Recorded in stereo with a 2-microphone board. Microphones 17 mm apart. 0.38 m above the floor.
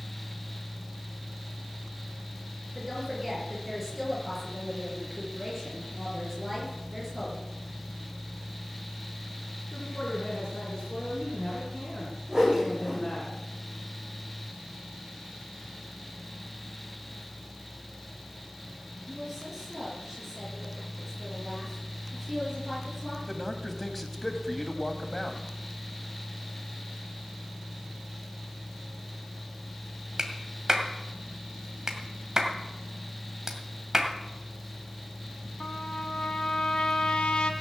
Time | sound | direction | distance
2.8 | a woman speaking | 5° right (ahead or behind) | 7 m
9.7 | a man speaking | 40° left (ahead or behind) | 4 m
12.3 | a whoosh | 30° right (ahead or behind) | 9.5 m
19.1 | a woman speaking | 10° right (ahead or behind) | 8 m
23.3 | a man speaking | 5° left (ahead or behind) | 2 m
30.2 | a clap | 35° right (ahead or behind) | 2.0 m
35.6 | a trumpet | 75° left (ahead or behind) | 1.4 m